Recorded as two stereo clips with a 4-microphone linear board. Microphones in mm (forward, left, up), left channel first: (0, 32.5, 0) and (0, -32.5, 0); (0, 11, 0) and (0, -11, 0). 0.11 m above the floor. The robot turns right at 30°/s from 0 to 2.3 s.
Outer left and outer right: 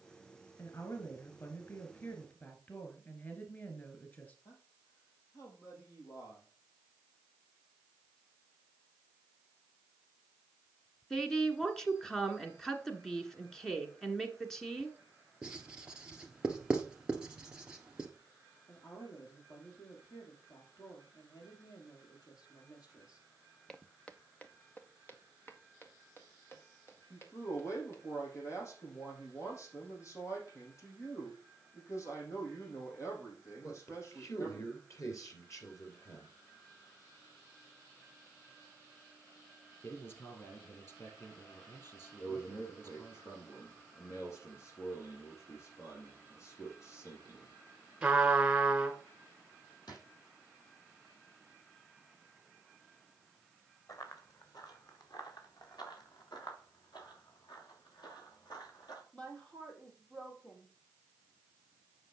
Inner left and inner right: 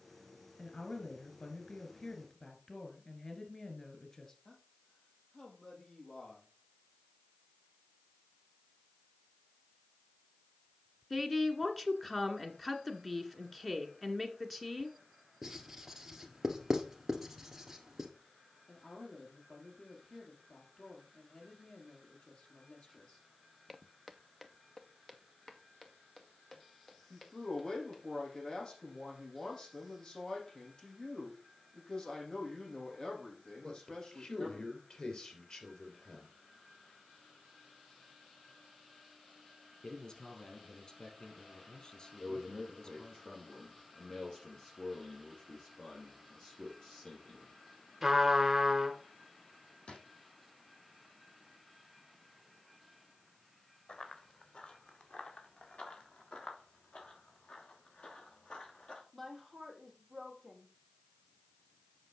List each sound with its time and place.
0.6 s a woman speaking: 90° left, 1.6 m; by 4.3 s 140° left, 1.6 m
4.5 s a man speaking: 50° left (ahead or behind), 5 m
11.1 s a woman speaking: 5° left (ahead or behind), 1.3 m
15.4 s writing: 10° right (ahead or behind), 1.6 m
18.7 s a woman speaking: 70° left (ahead or behind), 4 m
23.7 s footsteps: 10° left (ahead or behind), 0.7 m; by 28.1 s 40° left (ahead or behind), 3.5 m
27.1 s a man speaking: 45° left (ahead or behind), 4.5 m
33.6 s a man speaking: 50° left (ahead or behind), 3 m
39.8 s a man speaking: 40° left (ahead or behind), 2.5 m
42.2 s a man speaking: 45° left (ahead or behind), 3.5 m
48.0 s a trumpet: 15° right (ahead or behind), 1.4 m
49.9 s a drawer: 75° left (ahead or behind), 1.9 m
53.9 s running footsteps: 55° left (ahead or behind), 2 m; by 59.0 s 80° left, 5 m
59.1 s a woman speaking: 20° left (ahead or behind), 4 m